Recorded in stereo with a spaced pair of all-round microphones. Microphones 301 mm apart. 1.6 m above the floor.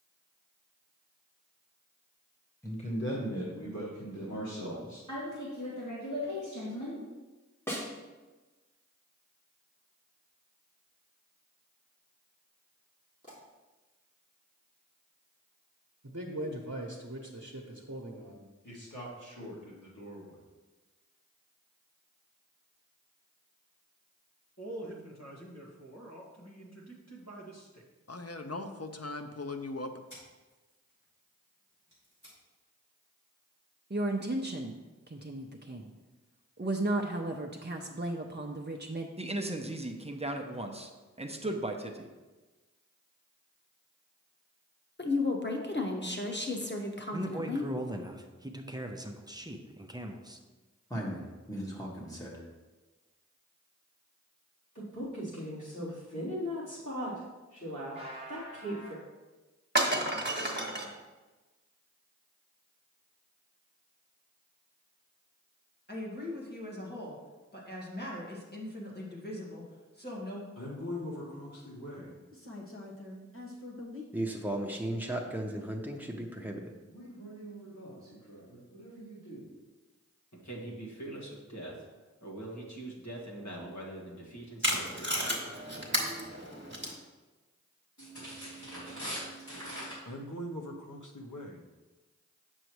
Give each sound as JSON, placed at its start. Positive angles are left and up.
{"t": 2.6, "sound": "a man speaking", "side_deg": 10, "distance_m": 0.9}
{"t": 5.1, "sound": "a woman speaking", "side_deg": 75, "distance_m": 2.0}
{"t": 7.7, "sound": "a snare drum", "side_deg": 10, "distance_m": 1.3}
{"t": 13.2, "sound": "a pop", "side_deg": 25, "distance_m": 2.5}
{"t": 16.0, "sound": "a man speaking", "side_deg": -65, "distance_m": 0.9}
{"t": 18.6, "sound": "a man speaking", "side_deg": 85, "distance_m": 2.5}
{"t": 24.6, "sound": "a man speaking", "side_deg": 60, "distance_m": 1.7}
{"t": 28.1, "sound": "a man speaking", "side_deg": 55, "distance_m": 0.6}
{"t": 30.1, "sound": "scissors", "side_deg": 80, "distance_m": 3.0}
{"t": 33.9, "sound": "a woman speaking", "side_deg": -35, "distance_m": 0.5}
{"t": 39.2, "sound": "a man speaking", "side_deg": -20, "distance_m": 0.5}
{"t": 45.0, "sound": "a woman speaking", "side_deg": 35, "distance_m": 0.8}
{"t": 47.1, "sound": "a man speaking", "side_deg": -15, "distance_m": 0.6}
{"t": 50.9, "sound": "a man speaking", "side_deg": 10, "distance_m": 1.7}
{"t": 54.8, "sound": "a woman speaking", "side_deg": 80, "distance_m": 3.5}
{"t": 58.0, "sound": "a buzzer", "side_deg": -20, "distance_m": 1.6}
{"t": 59.8, "sound": "breaking glass", "side_deg": -35, "distance_m": 1.0}
{"t": 65.9, "sound": "a woman speaking", "side_deg": 35, "distance_m": 1.8}
{"t": 70.5, "sound": "a man speaking", "side_deg": 85, "distance_m": 4.0}
{"t": 72.3, "sound": "a woman speaking", "side_deg": 45, "distance_m": 1.3}
{"t": 74.1, "sound": "a man speaking", "side_deg": -5, "distance_m": 0.6}
{"t": 76.9, "sound": "a man speaking", "side_deg": 85, "distance_m": 2.0}
{"t": 80.3, "sound": "a man speaking", "side_deg": 65, "distance_m": 1.7}
{"t": 84.6, "sound": "tape being pulled", "side_deg": -40, "distance_m": 1.3}
{"t": 88.0, "sound": "tearing paper", "side_deg": 70, "distance_m": 3.0}
{"t": 90.0, "sound": "a man speaking", "side_deg": 85, "distance_m": 0.9}